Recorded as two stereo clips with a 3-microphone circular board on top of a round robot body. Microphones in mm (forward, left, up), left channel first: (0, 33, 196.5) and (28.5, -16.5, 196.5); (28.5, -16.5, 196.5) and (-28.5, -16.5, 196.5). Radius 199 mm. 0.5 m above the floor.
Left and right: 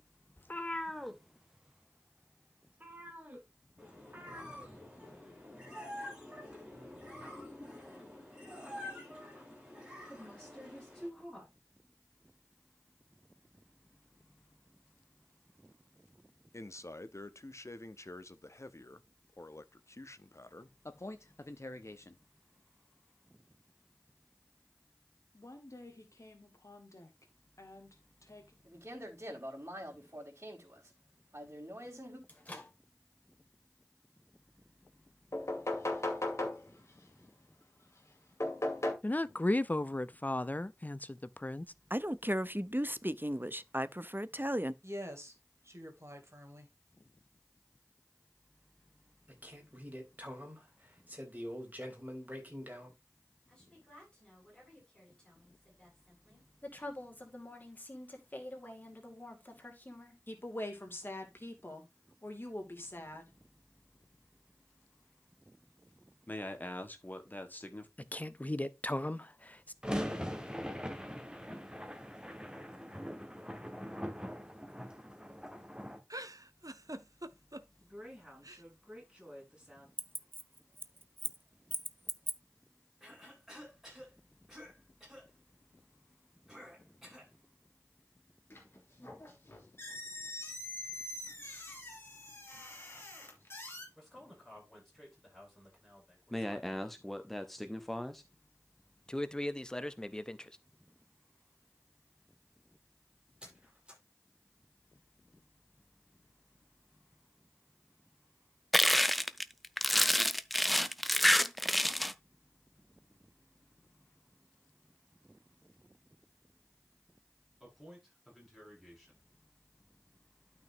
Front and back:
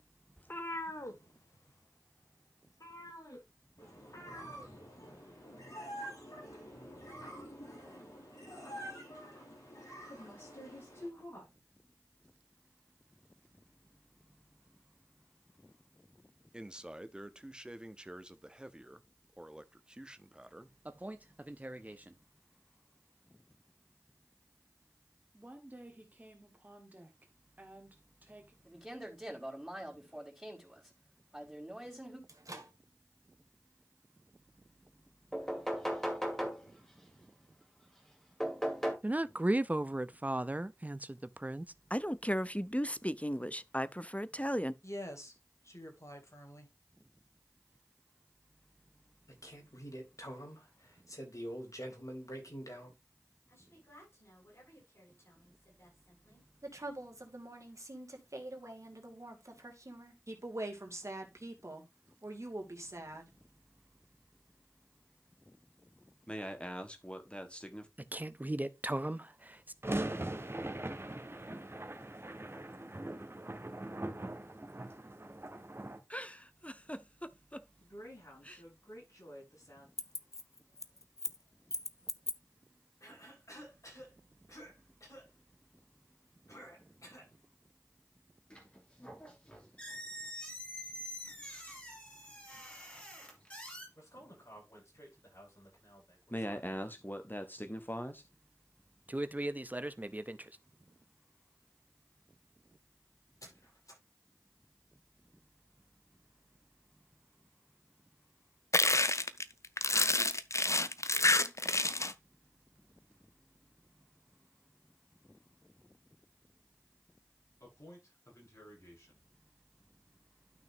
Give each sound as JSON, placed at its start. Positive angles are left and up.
{"t": 0.4, "sound": "a cat meowing", "azimuth_deg": 65, "distance_m": 0.7}
{"t": 3.8, "sound": "a squeak", "azimuth_deg": 15, "distance_m": 7.5}
{"t": 10.1, "sound": "a woman speaking", "azimuth_deg": 35, "distance_m": 7.5}
{"t": 16.5, "sound": "a man speaking", "azimuth_deg": 110, "distance_m": 1.0}
{"t": 20.9, "sound": "a man speaking", "azimuth_deg": 125, "distance_m": 0.9}
{"t": 25.3, "sound": "a woman speaking", "azimuth_deg": 125, "distance_m": 1.8}
{"t": 28.6, "sound": "a man speaking", "azimuth_deg": -100, "distance_m": 3.5}
{"t": 32.3, "sound": "a microwave", "azimuth_deg": 180, "distance_m": 1.9}
{"t": 35.3, "sound": "knocking", "azimuth_deg": 85, "distance_m": 2.5}
{"t": 39.0, "sound": "a woman speaking", "azimuth_deg": 145, "distance_m": 0.7}
{"t": 41.9, "sound": "a woman speaking", "azimuth_deg": -50, "distance_m": 0.8}
{"t": 44.8, "sound": "a woman speaking", "azimuth_deg": -25, "distance_m": 2.5}
{"t": 49.3, "sound": "a man speaking", "azimuth_deg": 0, "distance_m": 4.0}
{"t": 53.5, "sound": "a woman speaking", "azimuth_deg": 45, "distance_m": 7.5}
{"t": 56.6, "sound": "a woman speaking", "azimuth_deg": 175, "distance_m": 3.0}
{"t": 60.3, "sound": "a woman speaking", "azimuth_deg": 165, "distance_m": 3.0}
{"t": 66.3, "sound": "a man speaking", "azimuth_deg": 65, "distance_m": 1.8}
{"t": 68.0, "sound": "a man speaking", "azimuth_deg": 155, "distance_m": 1.0}
{"t": 69.8, "sound": "a crack", "azimuth_deg": -135, "distance_m": 1.3}
{"t": 76.1, "sound": "a giggle", "azimuth_deg": -65, "distance_m": 0.7}
{"t": 77.8, "sound": "a woman speaking", "azimuth_deg": 15, "distance_m": 6.0}
{"t": 80.0, "sound": "keys jangling", "azimuth_deg": -15, "distance_m": 0.7}
{"t": 83.0, "sound": "a cough", "azimuth_deg": 25, "distance_m": 9.0}
{"t": 88.5, "sound": "a squeak", "azimuth_deg": 70, "distance_m": 3.0}
{"t": 94.0, "sound": "a man speaking", "azimuth_deg": 30, "distance_m": 8.5}
{"t": 96.3, "sound": "a man speaking", "azimuth_deg": 30, "distance_m": 1.1}
{"t": 99.1, "sound": "a man speaking", "azimuth_deg": 180, "distance_m": 0.9}
{"t": 103.4, "sound": "a squeak", "azimuth_deg": 10, "distance_m": 7.5}
{"t": 108.7, "sound": "crushing", "azimuth_deg": 30, "distance_m": 0.6}
{"t": 117.6, "sound": "a man speaking", "azimuth_deg": 25, "distance_m": 7.0}